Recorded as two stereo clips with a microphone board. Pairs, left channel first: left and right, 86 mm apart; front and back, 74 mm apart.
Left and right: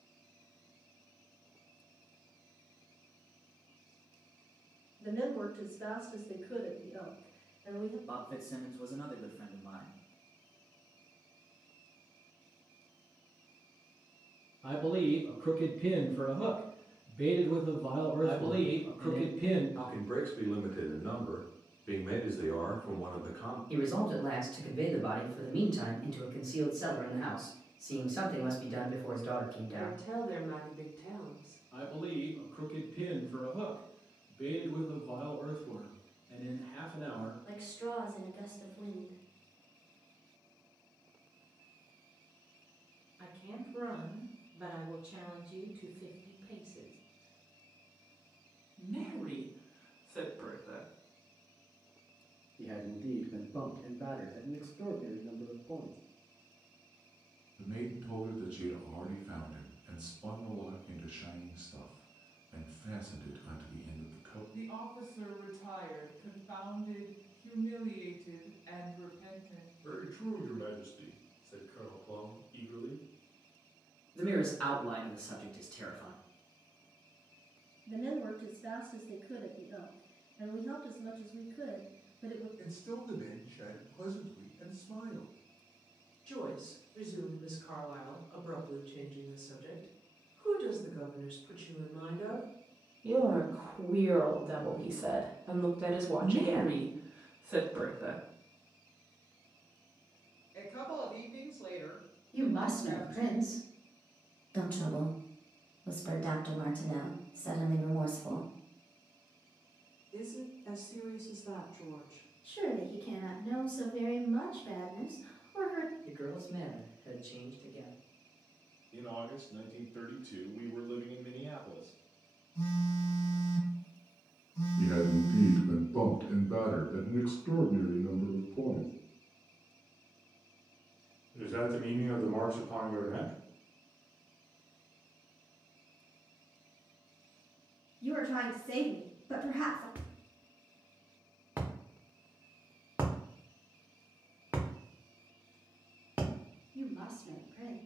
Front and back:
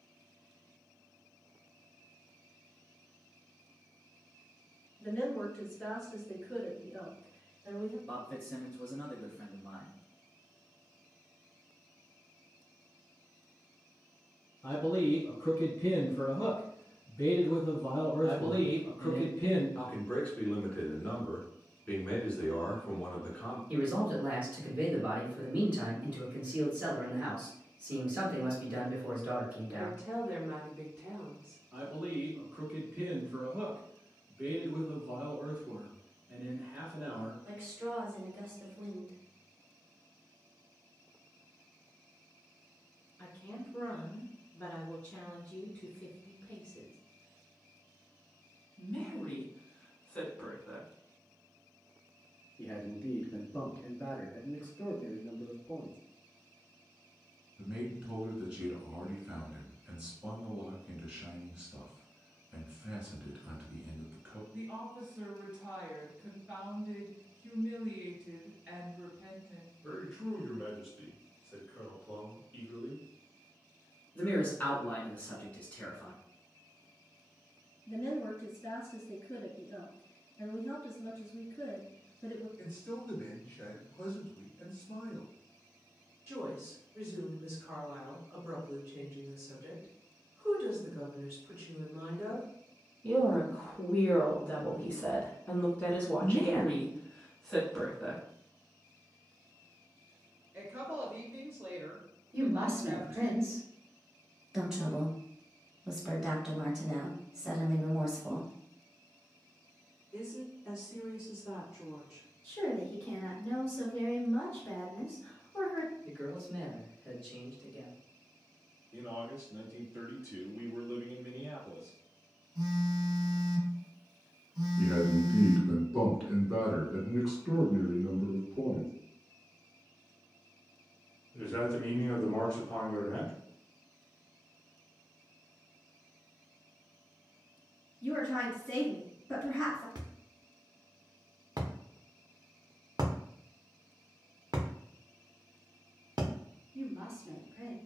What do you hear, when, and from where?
5.0 s a woman speaking: 60° left, 1.7 m; by 8.0 s 165° left, 1.7 m
8.1 s a man speaking: 65° left, 1.5 m
14.6 s a man speaking: 15° left, 1.3 m
18.2 s a man speaking: 10° right, 1.3 m
19.8 s a man speaking: 55° left, 1.1 m
23.7 s a man speaking: 155° left, 1.3 m
29.7 s a woman speaking: 145° left, 2.0 m
31.7 s a man speaking: 145° left, 1.1 m
37.5 s a woman speaking: 140° left, 1.9 m
43.2 s a woman speaking: 35° right, 1.5 m
48.8 s a woman speaking: 15° left, 1.1 m
52.6 s a man speaking: 65° left, 1.9 m
57.6 s a man speaking: 135° right, 1.1 m
64.5 s a woman speaking: 110° left, 1.8 m
69.8 s a man speaking: 95° left, 1.9 m
74.2 s a man speaking: 35° left, 1.1 m
77.9 s a woman speaking: 10° left, 1.7 m
82.6 s a man speaking: 65° left, 1.8 m
86.3 s a woman speaking: 155° left, 1.7 m
93.0 s a woman speaking: 40° right, 1.2 m
96.2 s a woman speaking: 70° right, 1.3 m
100.5 s a woman speaking: 135° left, 1.5 m
102.3 s a woman speaking: 175° left, 1.3 m
104.5 s a woman speaking: 115° left, 1.1 m
110.1 s a woman speaking: 110° left, 1.6 m
112.4 s a woman speaking: 30° left, 1.2 m
116.0 s a man speaking: 65° left, 1.8 m
118.9 s a man speaking: 155° left, 2.0 m
122.5 s a phone buzzing: 150° left, 1.5 m
124.8 s a man speaking: 100° left, 1.1 m
131.3 s a man speaking: 45° left, 1.3 m
138.0 s a woman speaking: 55° left, 1.6 m
139.9 s a thud: 155° right, 0.6 m
146.7 s a woman speaking: 165° left, 1.6 m